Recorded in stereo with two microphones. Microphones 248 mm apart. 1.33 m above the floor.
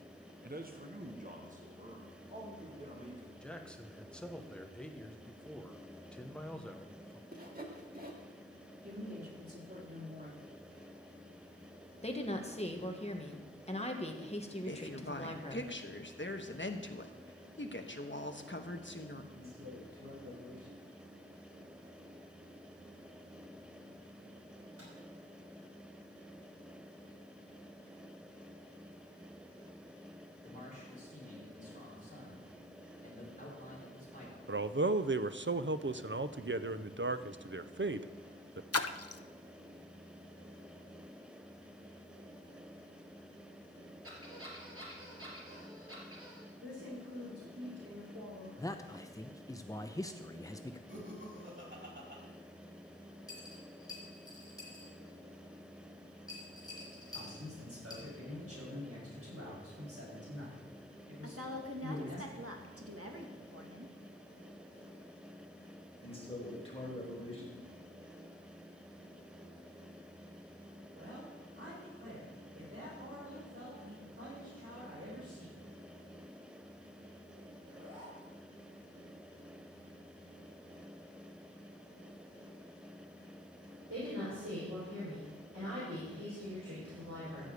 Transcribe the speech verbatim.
And as for you, John Silver, all you get me. Jackson had settled there eight years before, ten miles out. Your engagements support me more. They did not see or hear me, and I beat a hasty retreat to the library. If you're buying pictures, there's an end to it. You get your walls covered sooner. But although they were so helpless and altogether in the dark as to their fate, the That, I think, is why history has become... Austin and spoke of getting children the extra two hours from seven to nine. A fellow could not expect luck to do everything for him. And so the Victoria Revolution. Well, I declare, if that horrible felt the funniest child I've ever seen. They did not see or hear me, and I beat a hasty retreat to the library.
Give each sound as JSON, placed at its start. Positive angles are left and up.
{"t": 0.4, "sound": "a man speaking", "side_deg": -40, "distance_m": 0.7}
{"t": 3.4, "sound": "a man speaking", "side_deg": 5, "distance_m": 1.0}
{"t": 7.3, "sound": "sawing", "side_deg": -35, "distance_m": 1.7}
{"t": 8.8, "sound": "a woman speaking", "side_deg": -40, "distance_m": 3.5}
{"t": 12.0, "sound": "a woman speaking", "side_deg": 25, "distance_m": 1.3}
{"t": 14.7, "sound": "a woman speaking", "side_deg": 50, "distance_m": 1.1}
{"t": 19.3, "sound": "a man speaking", "side_deg": -55, "distance_m": 7.0}
{"t": 24.8, "sound": "a microwave", "side_deg": -70, "distance_m": 5.0}
{"t": 30.4, "sound": "a man speaking", "side_deg": 35, "distance_m": 4.5}
{"t": 34.5, "sound": "a man speaking", "side_deg": -50, "distance_m": 0.5}
{"t": 38.7, "sound": "a splash", "side_deg": 75, "distance_m": 0.5}
{"t": 44.0, "sound": "a squeak", "side_deg": -60, "distance_m": 3.5}
{"t": 46.6, "sound": "a woman speaking", "side_deg": -75, "distance_m": 3.0}
{"t": 48.6, "sound": "a man speaking", "side_deg": 15, "distance_m": 0.5}
{"t": 50.9, "sound": "laughter", "side_deg": -50, "distance_m": 4.0}
{"t": 53.3, "sound": "a dropped coin", "side_deg": 15, "distance_m": 3.0}
{"t": 57.1, "sound": "a man speaking", "side_deg": -70, "distance_m": 6.0}
{"t": 61.2, "sound": "a woman speaking", "side_deg": -65, "distance_m": 1.9}
{"t": 66.0, "sound": "a man speaking", "side_deg": 25, "distance_m": 4.5}
{"t": 70.9, "sound": "a man speaking", "side_deg": -60, "distance_m": 6.0}
{"t": 77.6, "sound": "a zipper", "side_deg": -75, "distance_m": 5.5}
{"t": 83.9, "sound": "a woman speaking", "side_deg": -90, "distance_m": 4.5}